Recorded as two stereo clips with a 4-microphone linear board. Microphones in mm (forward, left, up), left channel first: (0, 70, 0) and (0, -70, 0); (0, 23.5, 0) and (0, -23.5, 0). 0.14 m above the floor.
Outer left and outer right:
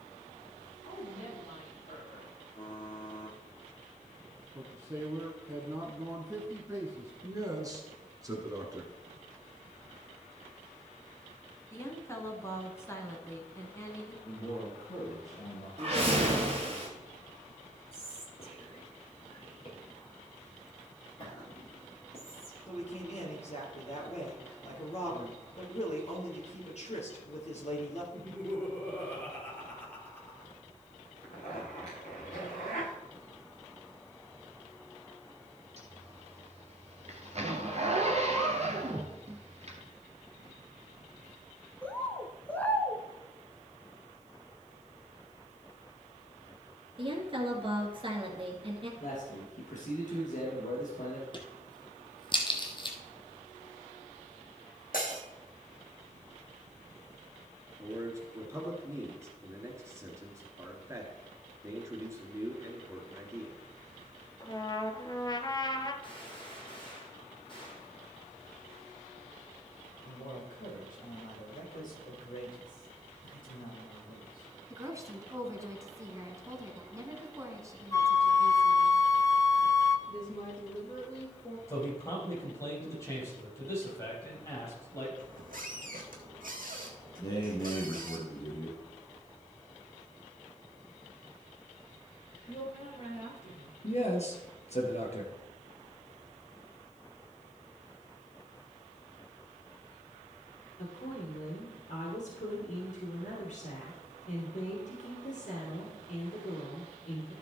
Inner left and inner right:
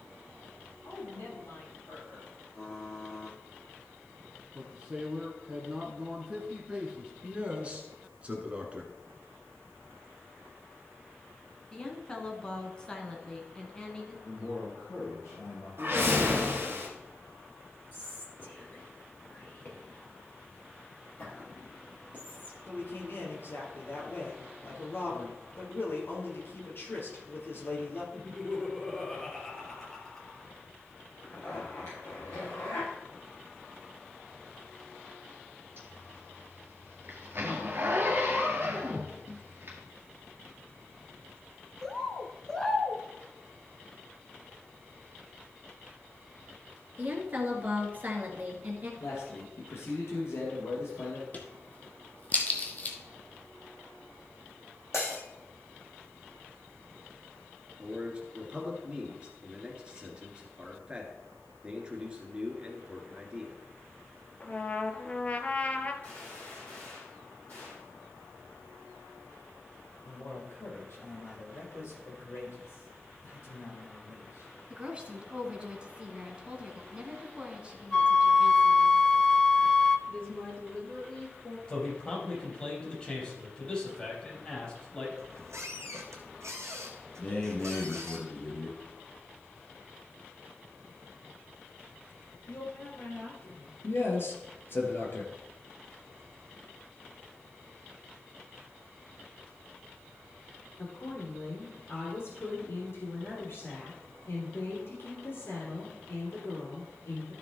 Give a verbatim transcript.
Oh, never mind. But the sailor had not gone fifty paces. Yes, said the doctor. The young fellow bowed silently, and Annie moral courage on the Well, he came in exactly that way, like a robber, but really only to keep a tryst with his lady love. The young fellow bowed silently, and lastly, he proceeded to examine where this planet The words republic means in the next sentence are emphatic. They introduce a new and important idea. Moral courage on either reckless or courageous. I do not know which. Grosh seemed overjoyed to see her and told her that never before had she beheld such a handsome youth. It is my deliberately formed. So he promptly complained to the chancellor to this effect and asked, like, Nay, nay, reported the idiot. You'll have right after me. Yes, said the doctor. Accordingly, I was put into another sack and begged to keep the saddle and the girl in the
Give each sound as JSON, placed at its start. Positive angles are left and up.
{"t": 0.8, "sound": "a woman speaking", "side_deg": 65, "distance_m": 5.0}
{"t": 2.5, "sound": "typing on a keyboard", "side_deg": 70, "distance_m": 4.5}
{"t": 4.5, "sound": "a man speaking", "side_deg": -20, "distance_m": 1.3}
{"t": 7.2, "sound": "a man speaking", "side_deg": -25, "distance_m": 1.6}
{"t": 11.7, "sound": "a woman speaking", "side_deg": 20, "distance_m": 1.3}
{"t": 14.2, "sound": "a man speaking", "side_deg": 65, "distance_m": 4.0}
{"t": 15.8, "sound": "a whoosh", "side_deg": -50, "distance_m": 2.0}
{"t": 17.9, "sound": "whispering", "side_deg": 45, "distance_m": 4.0}
{"t": 22.7, "sound": "a man speaking", "side_deg": 50, "distance_m": 3.0}
{"t": 28.1, "sound": "laughter", "side_deg": 15, "distance_m": 3.5}
{"t": 31.2, "sound": "a zipper", "side_deg": 55, "distance_m": 5.0}
{"t": 35.8, "sound": "a zipper", "side_deg": -50, "distance_m": 1.8}
{"t": 41.8, "sound": "a bird", "side_deg": 10, "distance_m": 0.8}
{"t": 47.0, "sound": "a woman speaking", "side_deg": -40, "distance_m": 1.8}
{"t": 49.0, "sound": "a man speaking", "side_deg": 65, "distance_m": 3.0}
{"t": 51.3, "sound": "a crack", "side_deg": 35, "distance_m": 1.4}
{"t": 54.9, "sound": "breaking glass", "side_deg": 75, "distance_m": 3.5}
{"t": 57.8, "sound": "a man speaking", "side_deg": -20, "distance_m": 2.0}
{"t": 64.4, "sound": "a trumpet", "side_deg": 30, "distance_m": 0.7}
{"t": 66.0, "sound": "a gunshot", "side_deg": 40, "distance_m": 4.0}
{"t": 70.0, "sound": "a man speaking", "side_deg": 70, "distance_m": 4.5}
{"t": 74.7, "sound": "a woman speaking", "side_deg": -20, "distance_m": 1.2}
{"t": 77.9, "sound": "a flute", "side_deg": 25, "distance_m": 0.6}
{"t": 80.1, "sound": "a woman speaking", "side_deg": 30, "distance_m": 4.0}
{"t": 81.7, "sound": "a man speaking", "side_deg": 25, "distance_m": 4.0}
{"t": 85.2, "sound": "a squeak", "side_deg": -85, "distance_m": 1.7}
{"t": 87.2, "sound": "a man speaking", "side_deg": 30, "distance_m": 1.4}
{"t": 92.5, "sound": "a woman speaking", "side_deg": 45, "distance_m": 3.0}
{"t": 93.8, "sound": "a man speaking", "side_deg": 50, "distance_m": 2.0}
{"t": 100.8, "sound": "a woman speaking", "side_deg": 60, "distance_m": 3.0}